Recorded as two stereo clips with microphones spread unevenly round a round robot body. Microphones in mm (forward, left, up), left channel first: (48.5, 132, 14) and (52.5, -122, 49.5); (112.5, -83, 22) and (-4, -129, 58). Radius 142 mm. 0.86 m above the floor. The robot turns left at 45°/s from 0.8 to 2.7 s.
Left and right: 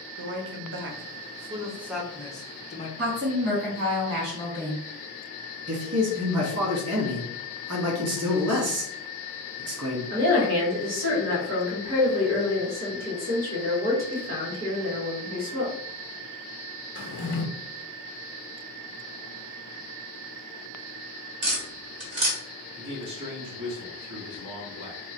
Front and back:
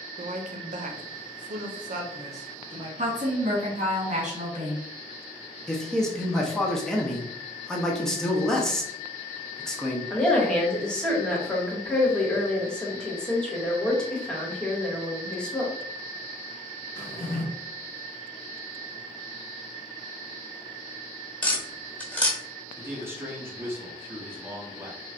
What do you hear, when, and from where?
0.2 s a man speaking: 135° right, 0.6 m; by 2.9 s 140° left, 0.6 m
3.0 s a woman speaking: 125° right, 1.5 m
5.7 s a man speaking: 60° right, 1.0 m
10.1 s a woman speaking: 50° right, 1.4 m
16.9 s a drawer: 85° left, 0.6 m
21.4 s tapping: 60° right, 1.4 m
22.8 s a man speaking: 80° right, 1.4 m